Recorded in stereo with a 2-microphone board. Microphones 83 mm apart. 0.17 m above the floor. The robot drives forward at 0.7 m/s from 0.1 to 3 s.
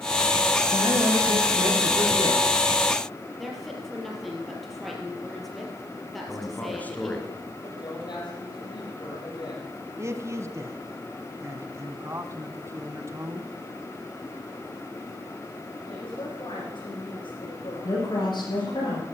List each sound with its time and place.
0.7 s a man speaking: 65° right (ahead or behind), 3 m
3.4 s a woman speaking: centre (ahead or behind), 3.5 m
6.3 s a man speaking: 20° left (ahead or behind), 2.5 m
7.6 s a woman speaking: 60° left (ahead or behind), 6.5 m
10.0 s a man speaking: 35° right (ahead or behind), 1.3 m
15.9 s a woman speaking: 80° left, 7 m
17.8 s a woman speaking: 65° left (ahead or behind), 7 m